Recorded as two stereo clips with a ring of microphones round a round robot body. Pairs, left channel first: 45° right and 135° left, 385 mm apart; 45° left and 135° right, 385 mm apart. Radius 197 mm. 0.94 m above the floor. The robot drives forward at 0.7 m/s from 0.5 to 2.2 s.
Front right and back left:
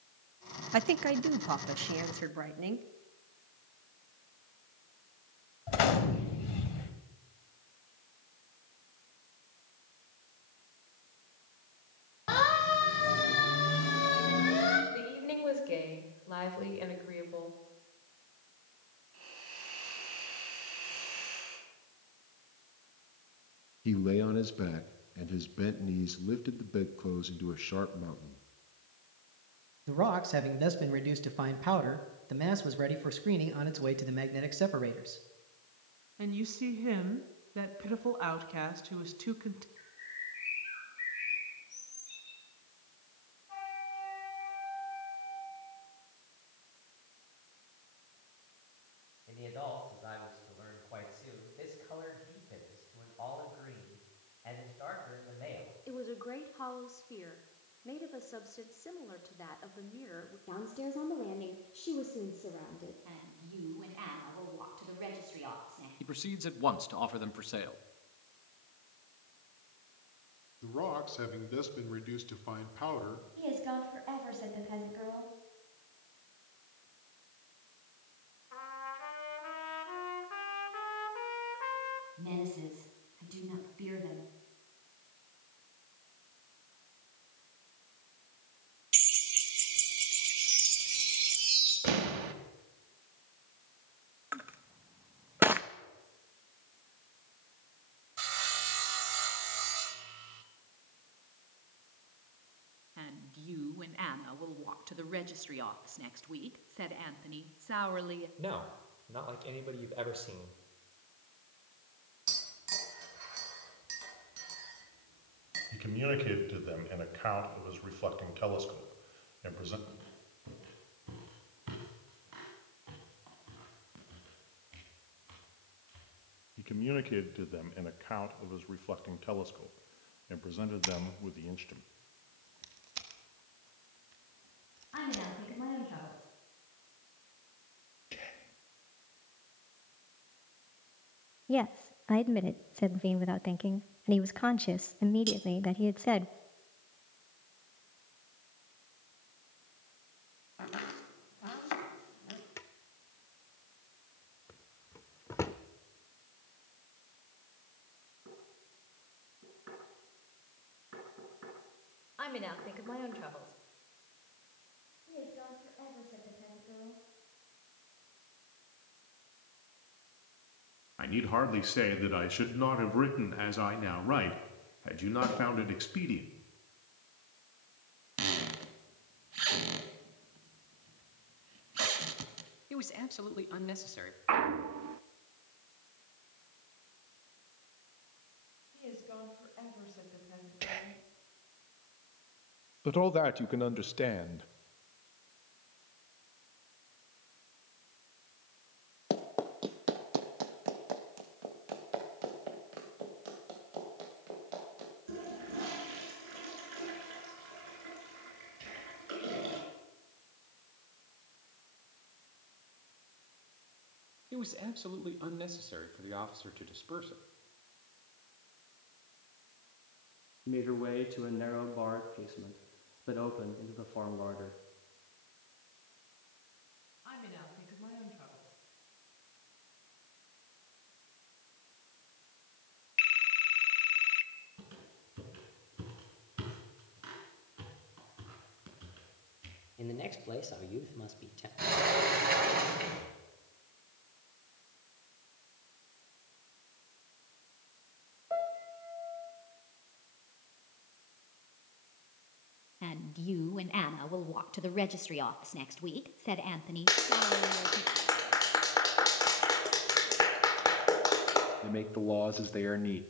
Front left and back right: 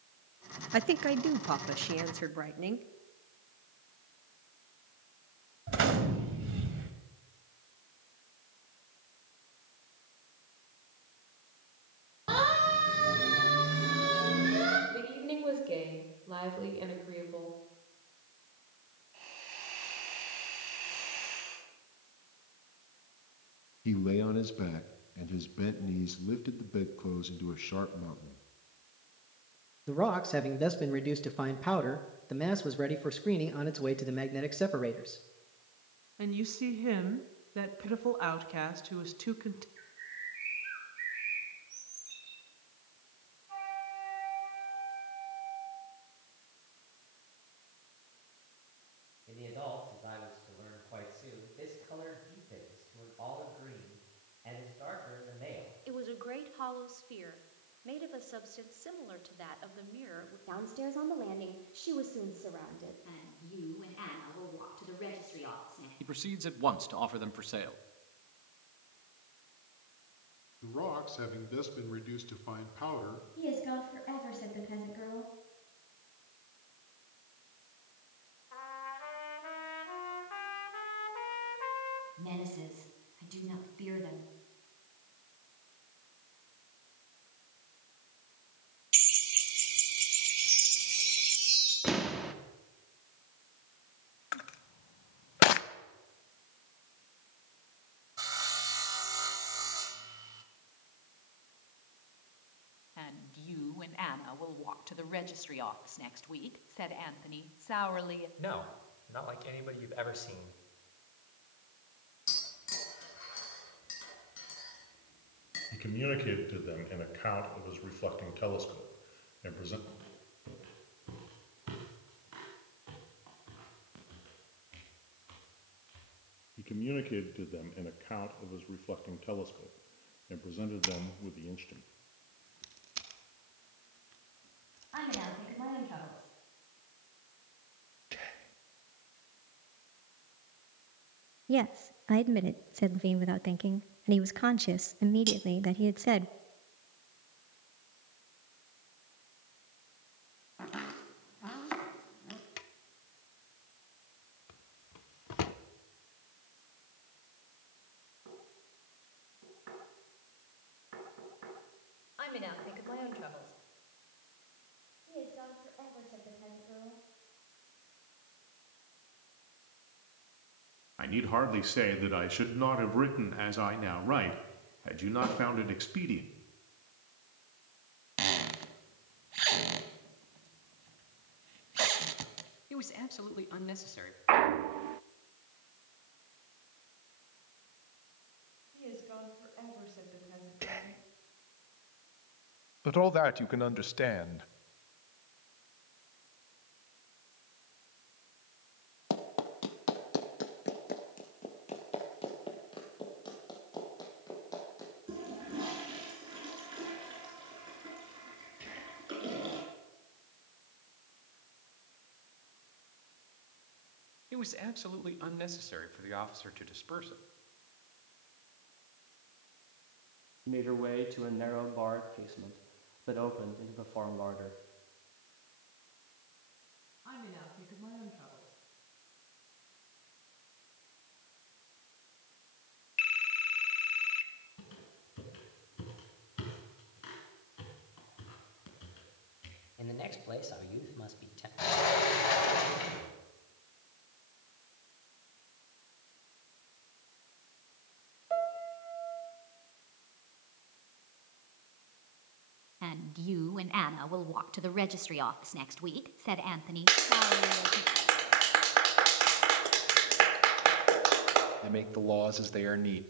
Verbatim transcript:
"I think I do, papa," she answered, brightening. He lay on his back, and his bent knees lifted the bedclothes into a sharp mountain. The rocks having thus been reduced to fine powder, the mass was ready for screening on its way to the magnetic separators. And you see him, that pitiful outcast who was too content. He proceeds at once to offer them for sale. The rocks having thus been reduced to fine powder. And you and Anna will walk to the registry office next week, said Anthony sourly. No, not like anybody you've ever seen. He communicated to them an account of his reflecting telescope and presented. He communicated to them an account of his reflecting telescope and presented them with the instrument. I'm an athlete of my own troubles. Yes, I admit it, said Levine without thinking, and he was conscious immediately that he had said. I may now think of my own troubles. He is gone forever, said the peasant girl. I need hardly say that I should not have written as I now write, had you not found it expedient. It was absolutely unnecessary. He is gone forever, said the peasant girl. But all that you can understand. It was absolutely unnecessary for the officer to disperse it. She made her way to a narrow barred casement that opened into the farm larder. I may now think of my own troubles. In the next place, our youth must be te- And you and Anna will walk to the registry office next week, said Anthony. They make the laws as they are neat.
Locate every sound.
0.7 s a woman speaking: 165° left, 0.5 m; by 2.9 s 175° left, 1.4 m
5.7 s a gunshot: 75° right, 2.5 m
12.3 s a siren: 55° right, 5 m; by 14.8 s 80° right, 7.5 m
14.9 s a woman speaking: 55° right, 5.5 m
19.1 s a hiss: 170° right, 5.5 m
23.9 s a man speaking: 5° left, 1.1 m
29.9 s a man speaking: 135° left, 1.4 m
36.2 s a woman speaking: straight behind, 1.5 m
39.8 s a bird: 120° right, 9.5 m
43.5 s a flute: 85° right, 8 m
49.3 s a man speaking: 60° right, 7 m
55.9 s a woman speaking: 130° right, 2 m
60.5 s a woman speaking: 120° right, 2.5 m
63.0 s a woman speaking: 100° left, 3.5 m
66.0 s a man speaking: 90° right, 1.5 m
70.6 s a man speaking: straight ahead, 3 m
73.4 s a woman speaking: 115° left, 7 m
78.5 s a trumpet: 10° left, 3 m
82.2 s a woman speaking: straight behind, 8 m
88.9 s a drill: 170° left, 1.6 m
90.4 s a chime: 160° left, 10 m
91.8 s an explosion: 135° left, 1.8 m
94.3 s crushing: 50° left, 0.8 m
98.2 s sawing: 145° left, 1.9 m
103.0 s a woman speaking: 75° left, 1.4 m
108.4 s a man speaking: 60° left, 3 m
112.3 s tapping: 105° left, 8 m
115.7 s a man speaking: 110° left, 4 m
119.9 s a squeak: 175° left, 8 m
126.6 s a man speaking: 25° right, 1.1 m
130.8 s scissors: 170° left, 1.9 m
134.9 s a woman speaking: 105° right, 6.5 m
138.1 s whispering: 115° right, 1.6 m
141.5 s a woman speaking: 125° right, 0.5 m
145.3 s cutlery clinking: 165° right, 1.1 m
150.6 s chopping: 40° right, 4 m
152.6 s a drawer: 35° left, 0.7 m
158.2 s knocking: 170° right, 8 m
162.2 s a woman speaking: 40° left, 4.5 m
165.1 s a woman speaking: 110° right, 5.5 m
171.0 s a man speaking: 90° right, 1.8 m
175.2 s a snare drum: 50° right, 8 m
178.2 s a squeak: 170° right, 1.9 m
182.7 s a man speaking: straight ahead, 2.0 m
184.3 s a clunk: 170° right, 0.5 m
188.7 s a woman speaking: 90° right, 6 m
190.6 s whispering: 140° left, 0.9 m
192.8 s a man speaking: 30° left, 0.8 m
199.1 s running footsteps: 10° left, 1.3 m; by 204.9 s 125° left, 8 m
205.1 s a toilet flushing: 145° left, 8 m
208.6 s whispering: 140° left, 9 m
214.3 s a man speaking: 150° right, 2 m
220.5 s a man speaking: 100° right, 2.0 m
227.1 s a woman speaking: 55° right, 7.5 m
233.0 s a phone ringing: 10° right, 1.3 m
234.6 s a squeak: 85° left, 5.5 m
239.8 s a man speaking: 25° left, 3 m
241.6 s a sliding door: 65° left, 5 m
248.3 s a piano: 145° right, 5.5 m
252.8 s a woman speaking: 110° right, 1.1 m
256.9 s a clap: 125° right, 2.5 m
261.6 s a man speaking: 130° right, 1.9 m